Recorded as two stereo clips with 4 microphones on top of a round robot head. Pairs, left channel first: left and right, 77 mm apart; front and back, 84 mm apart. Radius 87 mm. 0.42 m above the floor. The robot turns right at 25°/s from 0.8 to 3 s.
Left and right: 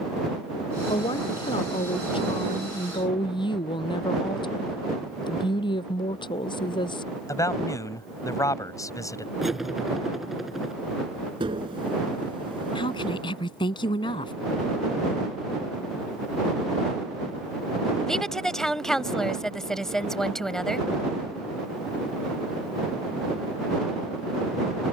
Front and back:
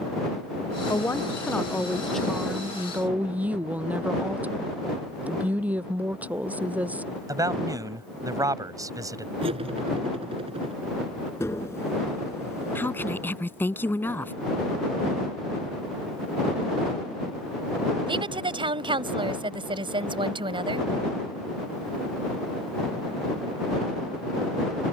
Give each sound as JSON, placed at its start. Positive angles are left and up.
{"t": 0.9, "sound": "a woman speaking", "azimuth_deg": 55}
{"t": 7.3, "sound": "a man speaking", "azimuth_deg": 135}
{"t": 9.4, "sound": "cutlery clinking", "azimuth_deg": -175}
{"t": 11.4, "sound": "tapping", "azimuth_deg": -65}
{"t": 12.8, "sound": "a woman speaking", "azimuth_deg": 65}
{"t": 18.1, "sound": "a woman speaking", "azimuth_deg": 175}